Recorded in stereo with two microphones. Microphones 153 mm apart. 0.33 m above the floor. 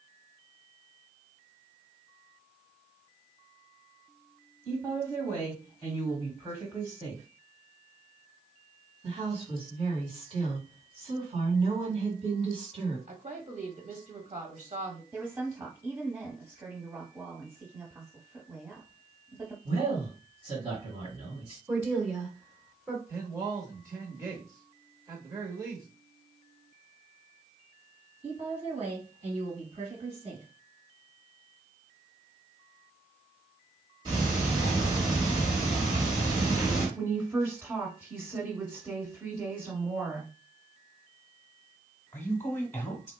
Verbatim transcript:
Keep out of their way, and you will be perfectly safe. The house was very still. So far, no one had been disturbed. I quite believe that Mister Micawber saw him. There was some talk, even then, of skirting the rock wall and seeking a possible footway up. But the... Well, said Doctor Martineau, it's... Cordelia, for... Ten walls and ten gates, at the very least. Keep out of their way, and you will be perfectly safe. When he first talked, he said he would stay three days or more. Are you going out?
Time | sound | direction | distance
4.7 | a woman speaking | 20° right (ahead or behind) | 2 m
9.0 | a woman speaking | 40° right (ahead or behind) | 2 m
13.1 | a woman speaking | 50° right (ahead or behind) | 1.5 m
15.1 | a woman speaking | 25° right (ahead or behind) | 1.2 m
19.6 | a man speaking | 35° right (ahead or behind) | 2 m
21.7 | a woman speaking | 15° right (ahead or behind) | 1.1 m
23.1 | a man speaking | 20° right (ahead or behind) | 0.9 m
28.2 | a woman speaking | 40° right (ahead or behind) | 2 m
34.0 | ticking | 30° right (ahead or behind) | 1.8 m
37.0 | a woman speaking | 15° right (ahead or behind) | 1.5 m
42.1 | a woman speaking | 15° left (ahead or behind) | 1.2 m